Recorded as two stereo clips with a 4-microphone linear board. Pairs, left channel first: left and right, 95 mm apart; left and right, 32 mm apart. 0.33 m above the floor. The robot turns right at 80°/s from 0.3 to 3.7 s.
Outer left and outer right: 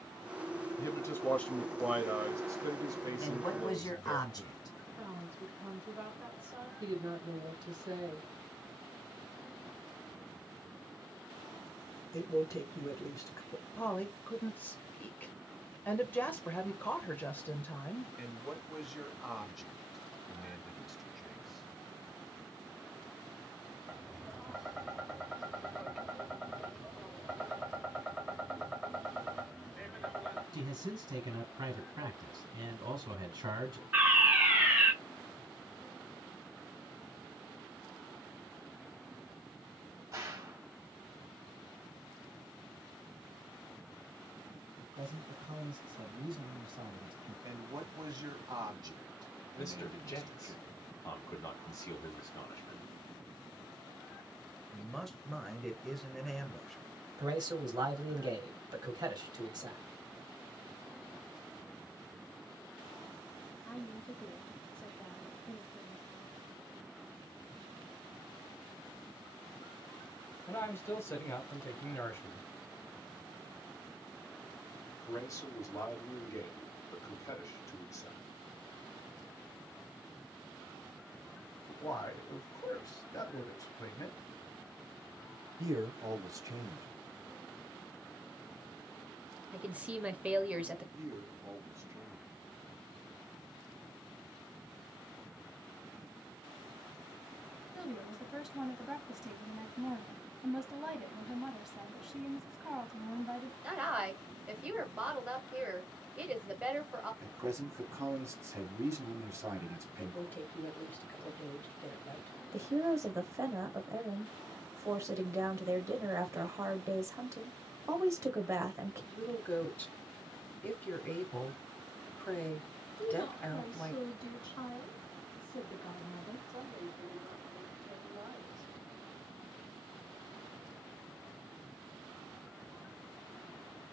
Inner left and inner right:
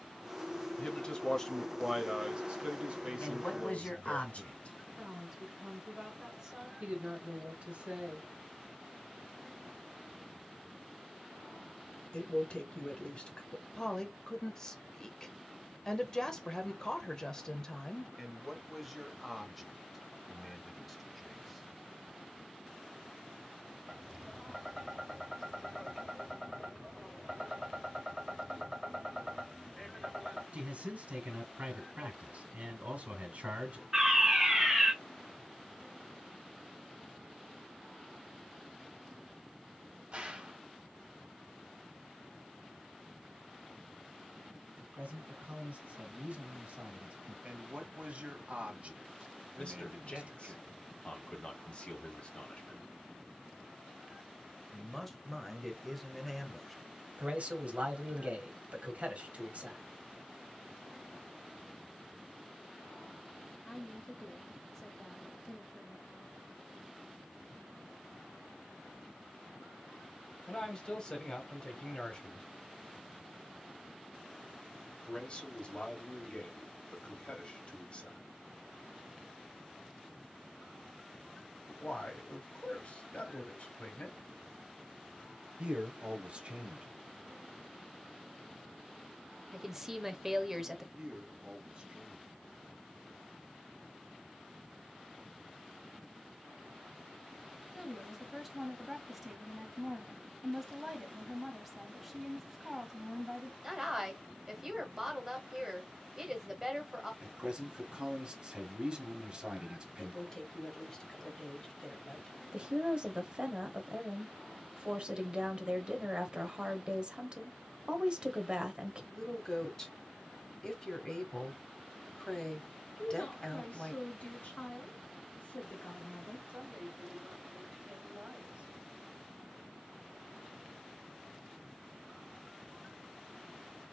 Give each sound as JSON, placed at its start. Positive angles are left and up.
{"t": 0.8, "sound": "a man speaking", "azimuth_deg": 105, "distance_m": 1.3}
{"t": 3.2, "sound": "a man speaking", "azimuth_deg": 75, "distance_m": 2.5}
{"t": 4.9, "sound": "a woman speaking", "side_deg": -25, "distance_m": 1.4}
{"t": 6.8, "sound": "a woman speaking", "side_deg": -55, "distance_m": 2.0}
{"t": 12.1, "sound": "a man speaking", "side_deg": 40, "distance_m": 1.7}
{"t": 13.5, "sound": "a woman speaking", "side_deg": 20, "distance_m": 1.0}
{"t": 18.2, "sound": "a man speaking", "side_deg": 0, "distance_m": 1.1}
{"t": 23.9, "sound": "tapping", "side_deg": -5, "distance_m": 1.5}
{"t": 30.5, "sound": "a man speaking", "side_deg": -55, "distance_m": 2.0}
{"t": 33.9, "sound": "a fire alarm", "side_deg": -20, "distance_m": 2.0}
{"t": 40.1, "sound": "a gunshot", "side_deg": -40, "distance_m": 2.5}
{"t": 44.8, "sound": "a man speaking", "side_deg": -60, "distance_m": 2.0}
{"t": 47.4, "sound": "a man speaking", "side_deg": -50, "distance_m": 1.4}
{"t": 49.6, "sound": "a man speaking", "side_deg": 45, "distance_m": 1.7}
{"t": 54.7, "sound": "a man speaking", "side_deg": 5, "distance_m": 0.9}
{"t": 57.2, "sound": "a man speaking", "side_deg": -50, "distance_m": 1.6}
{"t": 63.6, "sound": "a woman speaking", "side_deg": 15, "distance_m": 1.4}
{"t": 70.5, "sound": "a man speaking", "side_deg": 30, "distance_m": 1.6}
{"t": 75.0, "sound": "a man speaking", "side_deg": 40, "distance_m": 2.0}
{"t": 81.7, "sound": "a man speaking", "side_deg": 45, "distance_m": 2.5}
{"t": 85.6, "sound": "a man speaking", "side_deg": -40, "distance_m": 1.1}
{"t": 89.5, "sound": "a woman speaking", "side_deg": -15, "distance_m": 0.8}
{"t": 91.0, "sound": "a man speaking", "side_deg": -35, "distance_m": 1.8}
{"t": 97.7, "sound": "a woman speaking", "side_deg": -5, "distance_m": 1.7}
{"t": 103.6, "sound": "a woman speaking", "side_deg": -15, "distance_m": 1.7}
{"t": 107.2, "sound": "a man speaking", "side_deg": -30, "distance_m": 1.6}
{"t": 110.0, "sound": "a man speaking", "side_deg": 20, "distance_m": 1.8}
{"t": 112.5, "sound": "a woman speaking", "side_deg": -35, "distance_m": 1.1}
{"t": 119.1, "sound": "a woman speaking", "side_deg": 20, "distance_m": 1.5}
{"t": 123.0, "sound": "a woman speaking", "side_deg": 55, "distance_m": 2.0}
{"t": 126.5, "sound": "a woman speaking", "side_deg": -50, "distance_m": 2.0}